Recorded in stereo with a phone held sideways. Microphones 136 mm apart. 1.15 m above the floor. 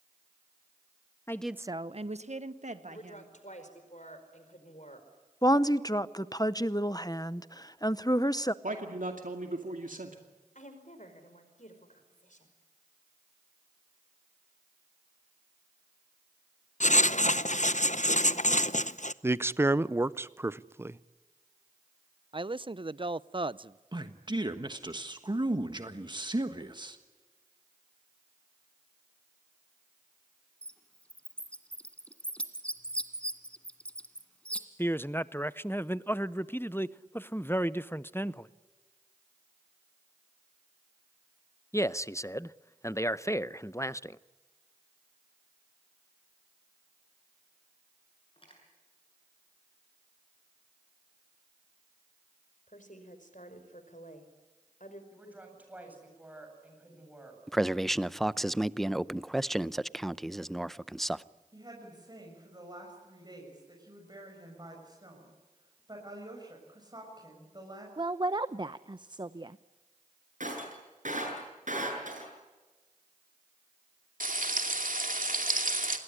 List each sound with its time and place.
1.3 s a woman speaking: 20° left (ahead or behind), 0.7 m; by 3.4 s 65° right (ahead or behind), 3 m
2.9 s a woman speaking: 65° left (ahead or behind), 5 m
5.4 s a woman speaking: 30° left (ahead or behind), 0.8 m
8.6 s a man speaking: 75° right (ahead or behind), 2.5 m
10.6 s a woman speaking: 65° left (ahead or behind), 5.5 m
16.8 s writing: 60° left (ahead or behind), 0.7 m
19.2 s a man speaking: 20° right (ahead or behind), 0.6 m
22.3 s a man speaking: 40° right (ahead or behind), 0.6 m
23.9 s a man speaking: 35° right (ahead or behind), 1.4 m
30.6 s a bird: 10° left (ahead or behind), 2.0 m
34.8 s a man speaking: 15° left (ahead or behind), 0.7 m
41.7 s a man speaking: 20° left (ahead or behind), 0.6 m
48.4 s cutlery clinking: 40° left (ahead or behind), 8.5 m
52.7 s a woman speaking: 70° left (ahead or behind), 4.5 m
55.1 s a woman speaking: 10° right (ahead or behind), 8.5 m
57.5 s a man speaking: centre (ahead or behind), 0.6 m
61.5 s a woman speaking: 30° right (ahead or behind), 6 m
68.0 s a woman speaking: 35° right (ahead or behind), 0.6 m
70.4 s breaking glass: 70° right (ahead or behind), 7.5 m
74.2 s frying: 85° right, 2.5 m